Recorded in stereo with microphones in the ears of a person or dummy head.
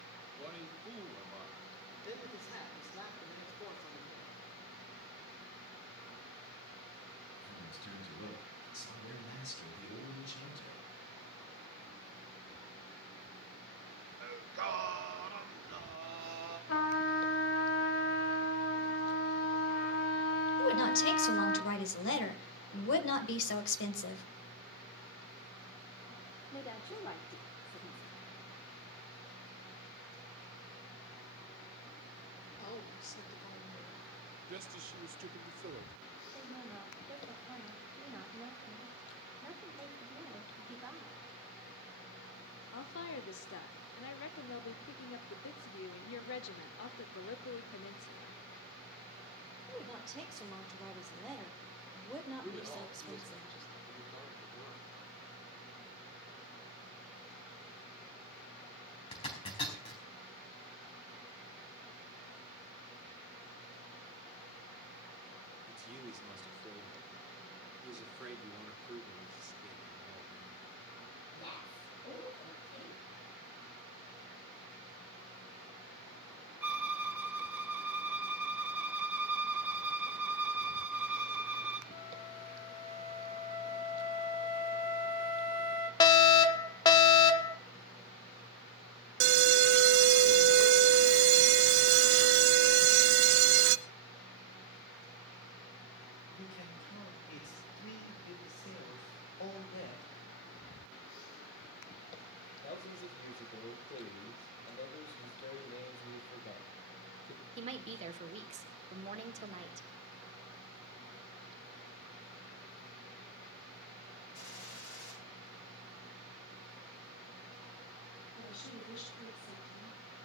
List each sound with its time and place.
0.4 s a man speaking: 5° right (ahead or behind), 2 m
2.0 s a man speaking: 15° left (ahead or behind), 4.5 m
7.3 s a man speaking: 65° left (ahead or behind), 8 m
14.2 s singing: 50° right (ahead or behind), 1.3 m
16.7 s a trumpet: 75° left (ahead or behind), 2.5 m
20.6 s a woman speaking: 65° left (ahead or behind), 1.8 m
26.5 s a woman speaking: 25° left (ahead or behind), 1.3 m
32.6 s a woman speaking: 45° left (ahead or behind), 2 m
34.5 s a man speaking: 45° right (ahead or behind), 0.6 m
36.3 s a woman speaking: 5° right (ahead or behind), 1.6 m
42.7 s a woman speaking: 70° left (ahead or behind), 0.8 m
49.7 s a woman speaking: centre (ahead or behind), 1.4 m
52.4 s a man speaking: 5° left (ahead or behind), 5.5 m
59.1 s a zipper: 30° left (ahead or behind), 3.5 m
65.7 s a man speaking: 5° right (ahead or behind), 1.5 m
71.3 s a woman speaking: 30° left (ahead or behind), 8 m
76.6 s a violin: 10° right (ahead or behind), 0.8 m
81.9 s a flute: 45° left (ahead or behind), 1.2 m
86.0 s a fire alarm: 25° left (ahead or behind), 0.7 m
89.2 s an alarm: 55° right (ahead or behind), 0.6 m
96.3 s a man speaking: 60° left (ahead or behind), 2.5 m
102.6 s a man speaking: 40° left (ahead or behind), 1.8 m
107.6 s a woman speaking: 30° right (ahead or behind), 1.2 m
114.3 s a gunshot: 80° left, 8.5 m
118.3 s a woman speaking: 45° left (ahead or behind), 9.5 m